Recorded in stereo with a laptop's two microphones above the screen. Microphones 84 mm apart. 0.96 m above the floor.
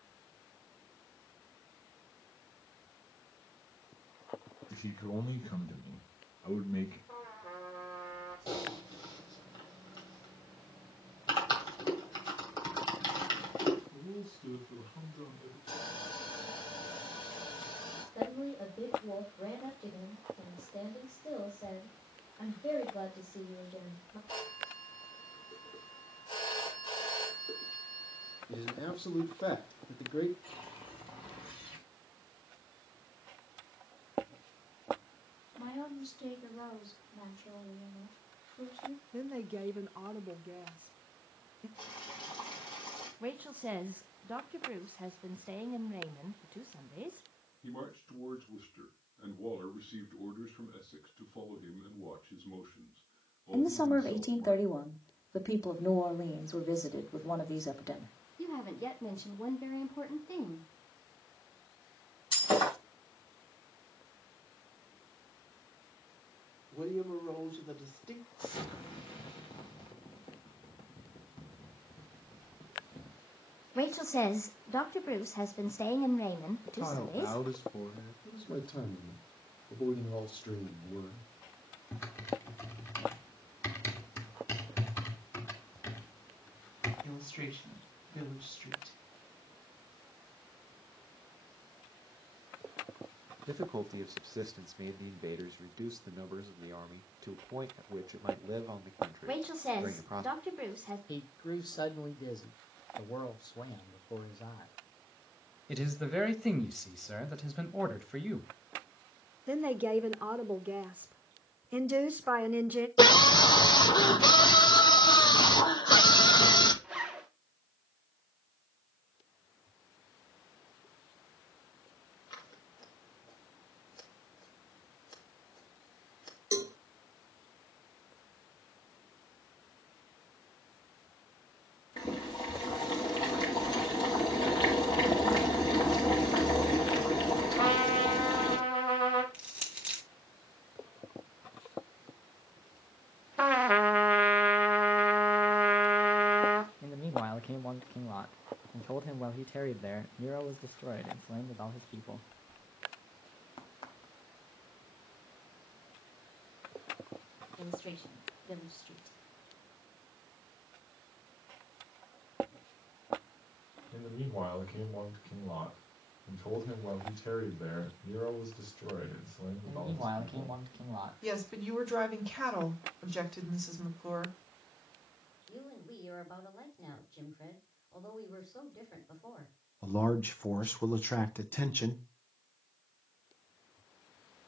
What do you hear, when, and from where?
4.7 s a man speaking: 40° left (ahead or behind), 1.3 m; by 7.0 s 45° left (ahead or behind), 1.2 m
7.1 s a trumpet: 70° left (ahead or behind), 6.5 m
8.5 s typing on a keyboard: 55° left (ahead or behind), 2 m
13.9 s a man speaking: 65° left (ahead or behind), 5.5 m
15.7 s sawing: 80° left, 3.5 m
18.1 s a woman speaking: 55° left (ahead or behind), 3.5 m
24.3 s a phone ringing: 75° left (ahead or behind), 2.5 m
28.5 s a man speaking: 70° left (ahead or behind), 1.2 m
30.4 s a whoosh: 85° left, 3.5 m
35.6 s a woman speaking: 45° left (ahead or behind), 3.5 m
39.1 s a woman speaking: 15° right (ahead or behind), 0.7 m
41.8 s boiling: 70° left (ahead or behind), 3.5 m
43.2 s a woman speaking: 20° right (ahead or behind), 0.8 m
47.6 s a man speaking: 55° left (ahead or behind), 6 m
53.5 s a woman speaking: 35° left (ahead or behind), 1.6 m
58.4 s a woman speaking: 35° left (ahead or behind), 1.7 m
62.3 s breaking glass: 70° left (ahead or behind), 6 m
66.7 s a woman speaking: 25° left (ahead or behind), 2.0 m
68.4 s an explosion: 70° left (ahead or behind), 2.5 m
73.8 s a woman speaking: 30° left (ahead or behind), 1.2 m
76.8 s a man speaking: 50° left (ahead or behind), 1.1 m
78.2 s a man speaking: 70° left (ahead or behind), 2.5 m
81.9 s typing on a keyboard: 30° left (ahead or behind), 1.6 m
87.0 s a woman speaking: 70° left (ahead or behind), 6 m
93.5 s a man speaking: 45° right (ahead or behind), 0.6 m
99.3 s a woman speaking: 15° right (ahead or behind), 1.3 m
101.1 s a man speaking: 50° left (ahead or behind), 0.9 m
105.7 s a man speaking: centre (ahead or behind), 1.5 m
109.5 s a woman speaking: 20° right (ahead or behind), 0.9 m
113.0 s a scream: 60° left (ahead or behind), 0.7 m
116.8 s a zipper: 10° right (ahead or behind), 0.8 m
122.3 s scissors: 50° left (ahead or behind), 2.5 m
126.5 s a cowbell: 35° right (ahead or behind), 0.5 m
132.0 s boiling: 55° left (ahead or behind), 3 m
137.6 s a trumpet: 85° left, 3 m
139.3 s crushing: 10° right (ahead or behind), 1.1 m
143.4 s a trumpet: 15° right (ahead or behind), 0.7 m
146.8 s a man speaking: 20° left (ahead or behind), 0.7 m
153.6 s a crack: 65° left (ahead or behind), 1.0 m
157.6 s a woman speaking: 80° left, 2.5 m
163.9 s a man speaking: 50° left (ahead or behind), 4 m
169.7 s a man speaking: 60° right (ahead or behind), 1.5 m
171.2 s a woman speaking: centre (ahead or behind), 1.5 m
175.5 s a woman speaking: 45° left (ahead or behind), 3 m
179.8 s a man speaking: 25° left (ahead or behind), 0.7 m